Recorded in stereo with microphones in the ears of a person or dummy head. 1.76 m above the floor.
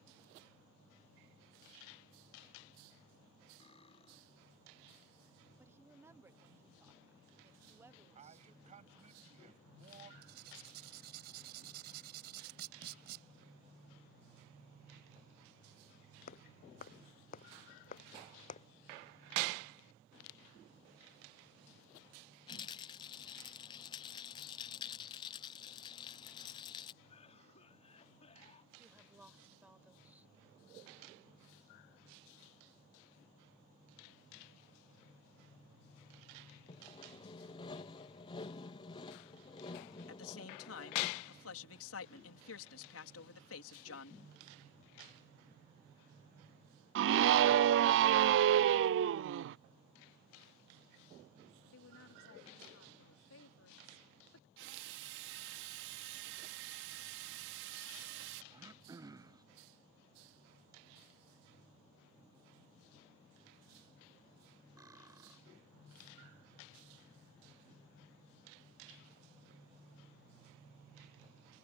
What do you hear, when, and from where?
3.6 s cutlery clinking: 35° left (ahead or behind)
5.6 s a woman speaking: 10° right (ahead or behind)
8.2 s a man speaking: 35° right (ahead or behind)
10.2 s writing: 55° right (ahead or behind)
16.3 s footsteps: 55° left (ahead or behind); by 18.7 s 45° left (ahead or behind)
22.5 s a rattle: 25° left (ahead or behind)
27.0 s a cough: 40° left (ahead or behind)
28.8 s a woman speaking: 5° right (ahead or behind)
36.7 s sawing: 30° left (ahead or behind)
40.1 s a man speaking: 80° left
47.0 s a scream: 65° right (ahead or behind)
51.7 s a woman speaking: 80° left
54.6 s a drill: 70° right (ahead or behind)
58.5 s throat clearing: 15° right (ahead or behind)
64.8 s cutlery clinking: 15° right (ahead or behind)